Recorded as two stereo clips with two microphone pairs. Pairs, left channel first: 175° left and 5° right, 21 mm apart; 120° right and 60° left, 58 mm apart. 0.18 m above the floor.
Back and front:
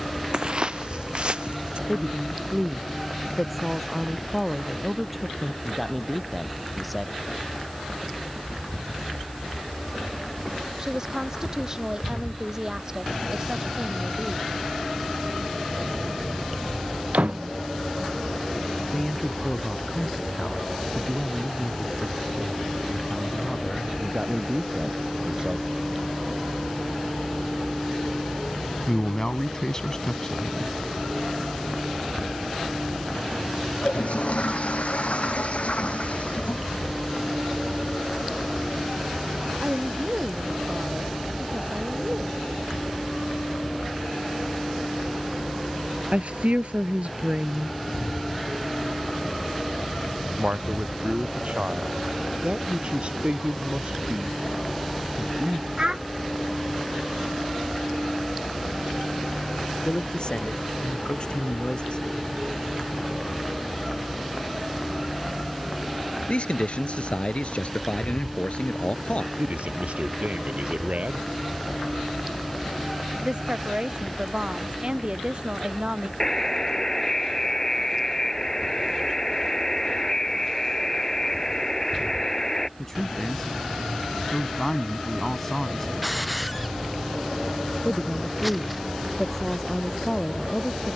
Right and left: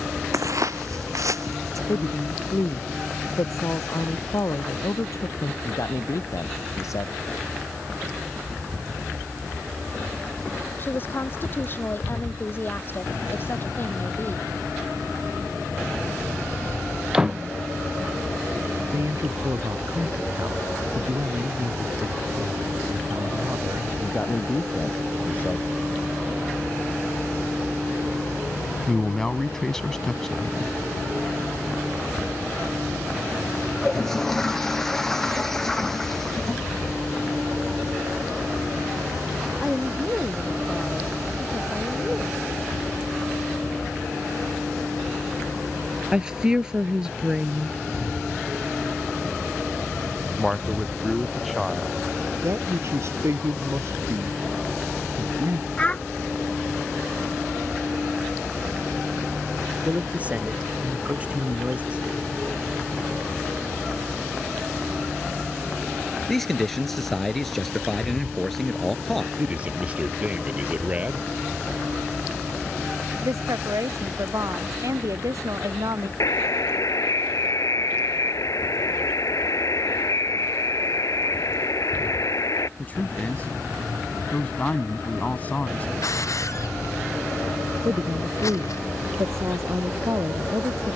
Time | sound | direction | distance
0.3 | footsteps | 45° left | ?
1.9 | a woman speaking | 90° right | ?
5.6 | a man speaking | 95° right | ?
10.8 | a woman speaking | 65° right | ?
17.1 | a door slam | 15° right | ?
18.9 | a man speaking | 95° left | ?
24.0 | a man speaking | 60° right | ?
28.9 | a man speaking | 170° left | ?
33.8 | a toilet flushing | 160° left | ?
39.6 | a woman speaking | 20° right | ?
46.1 | a woman speaking | 15° right | ?
50.4 | a man speaking | 30° right | ?
52.4 | a man speaking | 30° left | ?
55.8 | a child speaking | 50° right | ?
59.8 | a man speaking | 130° left | ?
66.3 | a man speaking | 155° left | ?
69.4 | a man speaking | 5° right | ?
73.2 | a woman speaking | 40° left | ?
76.2 | a buzzer | 115° right | ?
82.8 | a man speaking | 125° right | ?
86.0 | a hiss | 95° right | ?
87.8 | a woman speaking | 100° left | ?